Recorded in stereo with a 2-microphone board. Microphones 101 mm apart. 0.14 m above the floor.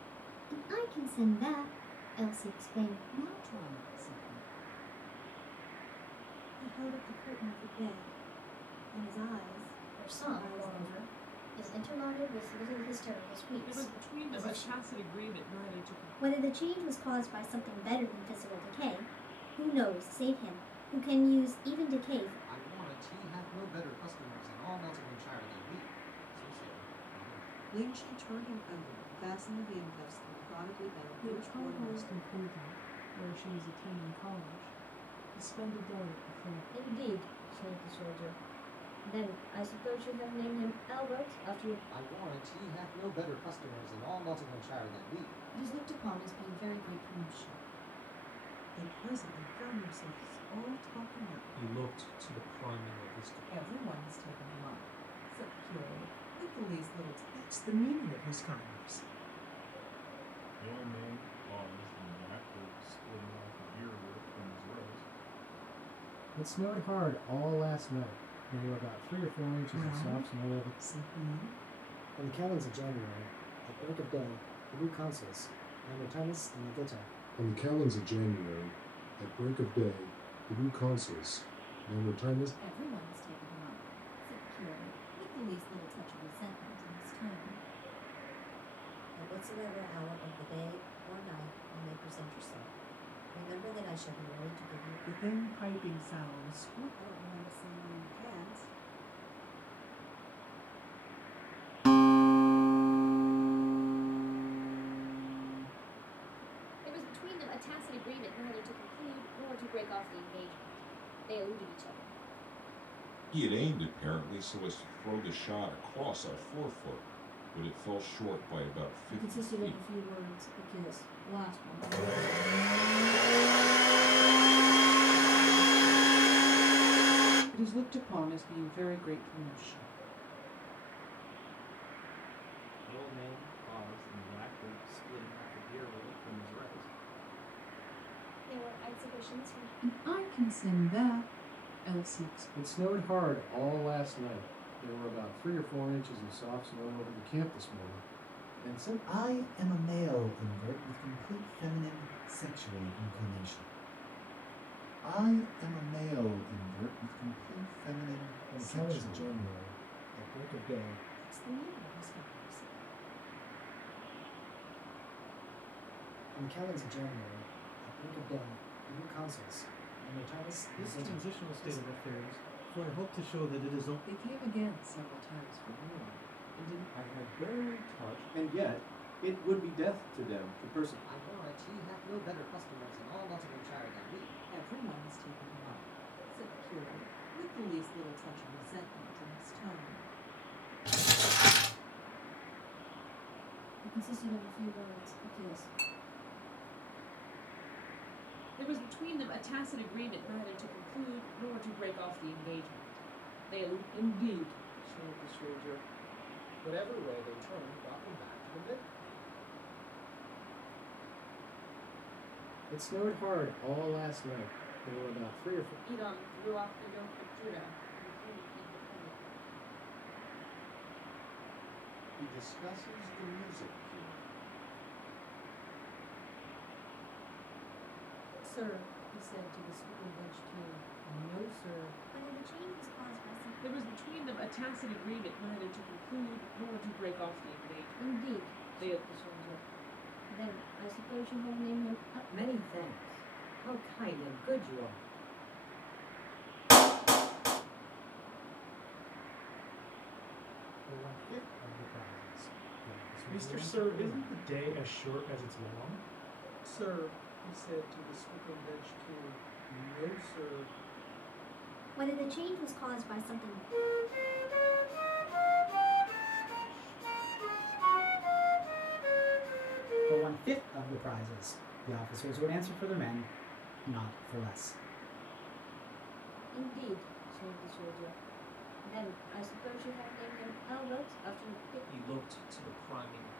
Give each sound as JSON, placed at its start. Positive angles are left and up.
{"t": 0.5, "sound": "a woman speaking", "side_deg": 10, "distance_m": 1.3}
{"t": 3.1, "sound": "a woman speaking", "side_deg": -45, "distance_m": 2.0}
{"t": 6.6, "sound": "a woman speaking", "side_deg": -15, "distance_m": 1.5}
{"t": 10.0, "sound": "a woman speaking", "side_deg": -40, "distance_m": 2.5}
{"t": 13.7, "sound": "a woman speaking", "side_deg": 20, "distance_m": 1.1}
{"t": 16.2, "sound": "a woman speaking", "side_deg": -30, "distance_m": 1.5}
{"t": 22.5, "sound": "a man speaking", "side_deg": -20, "distance_m": 1.5}
{"t": 27.7, "sound": "a woman speaking", "side_deg": 5, "distance_m": 1.4}
{"t": 31.2, "sound": "a woman speaking", "side_deg": 20, "distance_m": 1.7}
{"t": 36.7, "sound": "a woman speaking", "side_deg": 0, "distance_m": 1.7}
{"t": 41.9, "sound": "a man speaking", "side_deg": -40, "distance_m": 1.6}
{"t": 45.5, "sound": "a woman speaking", "side_deg": -50, "distance_m": 2.0}
{"t": 48.8, "sound": "a woman speaking", "side_deg": -5, "distance_m": 1.2}
{"t": 51.5, "sound": "a man speaking", "side_deg": -55, "distance_m": 2.0}
{"t": 53.5, "sound": "a woman speaking", "side_deg": -20, "distance_m": 1.5}
{"t": 57.3, "sound": "a woman speaking", "side_deg": -20, "distance_m": 1.3}
{"t": 60.6, "sound": "a man speaking", "side_deg": -40, "distance_m": 1.7}
{"t": 66.4, "sound": "a man speaking", "side_deg": 30, "distance_m": 1.3}
{"t": 69.7, "sound": "a woman speaking", "side_deg": -30, "distance_m": 1.2}
{"t": 72.2, "sound": "a man speaking", "side_deg": -25, "distance_m": 1.9}
{"t": 77.4, "sound": "a man speaking", "side_deg": -30, "distance_m": 1.9}
{"t": 82.6, "sound": "a woman speaking", "side_deg": -40, "distance_m": 1.9}
{"t": 89.2, "sound": "a woman speaking", "side_deg": -45, "distance_m": 1.9}
{"t": 95.1, "sound": "a woman speaking", "side_deg": 20, "distance_m": 1.2}
{"t": 97.0, "sound": "a woman speaking", "side_deg": -25, "distance_m": 1.7}
{"t": 101.8, "sound": "a guitar", "side_deg": -10, "distance_m": 0.6}
{"t": 106.8, "sound": "a woman speaking", "side_deg": 15, "distance_m": 1.1}
{"t": 113.3, "sound": "a man speaking", "side_deg": -45, "distance_m": 1.5}
{"t": 119.1, "sound": "a woman speaking", "side_deg": -30, "distance_m": 2.0}
{"t": 121.8, "sound": "a blender", "side_deg": 30, "distance_m": 0.7}
{"t": 127.5, "sound": "a woman speaking", "side_deg": -15, "distance_m": 2.0}
{"t": 132.9, "sound": "a man speaking", "side_deg": 10, "distance_m": 1.6}
{"t": 138.5, "sound": "a woman speaking", "side_deg": -20, "distance_m": 1.1}
{"t": 139.8, "sound": "a woman speaking", "side_deg": -25, "distance_m": 1.7}
{"t": 142.6, "sound": "a man speaking", "side_deg": -10, "distance_m": 1.0}
{"t": 149.1, "sound": "a man speaking", "side_deg": -25, "distance_m": 1.9}
{"t": 155.0, "sound": "a man speaking", "side_deg": -25, "distance_m": 1.4}
{"t": 158.5, "sound": "a man speaking", "side_deg": -5, "distance_m": 1.9}
{"t": 161.2, "sound": "a woman speaking", "side_deg": -45, "distance_m": 2.5}
{"t": 166.3, "sound": "a man speaking", "side_deg": -5, "distance_m": 1.7}
{"t": 170.8, "sound": "a man speaking", "side_deg": 15, "distance_m": 1.0}
{"t": 174.1, "sound": "a woman speaking", "side_deg": -20, "distance_m": 1.1}
{"t": 176.9, "sound": "a man speaking", "side_deg": -20, "distance_m": 1.8}
{"t": 178.3, "sound": "a man speaking", "side_deg": -40, "distance_m": 1.5}
{"t": 181.1, "sound": "a man speaking", "side_deg": -20, "distance_m": 1.2}
{"t": 184.5, "sound": "a woman speaking", "side_deg": -40, "distance_m": 2.0}
{"t": 190.8, "sound": "crumpling", "side_deg": -40, "distance_m": 1.8}
{"t": 193.8, "sound": "a woman speaking", "side_deg": -40, "distance_m": 2.0}
{"t": 195.8, "sound": "a clink", "side_deg": -25, "distance_m": 1.5}
{"t": 198.6, "sound": "a woman speaking", "side_deg": -30, "distance_m": 1.4}
{"t": 203.9, "sound": "a woman speaking", "side_deg": -15, "distance_m": 1.5}
{"t": 206.6, "sound": "a man speaking", "side_deg": -25, "distance_m": 1.7}
{"t": 212.7, "sound": "a man speaking", "side_deg": -35, "distance_m": 1.3}
{"t": 215.8, "sound": "a woman speaking", "side_deg": -20, "distance_m": 1.7}
{"t": 222.2, "sound": "a man speaking", "side_deg": -20, "distance_m": 1.8}
{"t": 228.4, "sound": "a woman speaking", "side_deg": 0, "distance_m": 1.2}
{"t": 232.1, "sound": "a woman speaking", "side_deg": 5, "distance_m": 1.4}
{"t": 233.6, "sound": "a woman speaking", "side_deg": 10, "distance_m": 1.6}
{"t": 238.0, "sound": "a woman speaking", "side_deg": 15, "distance_m": 1.5}
{"t": 242.3, "sound": "a man speaking", "side_deg": -20, "distance_m": 1.5}
{"t": 246.7, "sound": "a clap", "side_deg": -35, "distance_m": 1.8}
{"t": 250.9, "sound": "a man speaking", "side_deg": 20, "distance_m": 1.2}
{"t": 253.3, "sound": "a man speaking", "side_deg": -30, "distance_m": 1.7}
{"t": 256.6, "sound": "a woman speaking", "side_deg": -10, "distance_m": 1.2}
{"t": 262.0, "sound": "a woman speaking", "side_deg": -10, "distance_m": 1.1}
{"t": 263.7, "sound": "a flute", "side_deg": -35, "distance_m": 2.0}
{"t": 270.1, "sound": "a man speaking", "side_deg": -30, "distance_m": 1.6}
{"t": 276.5, "sound": "a woman speaking", "side_deg": 15, "distance_m": 1.2}
{"t": 281.9, "sound": "a man speaking", "side_deg": 5, "distance_m": 1.2}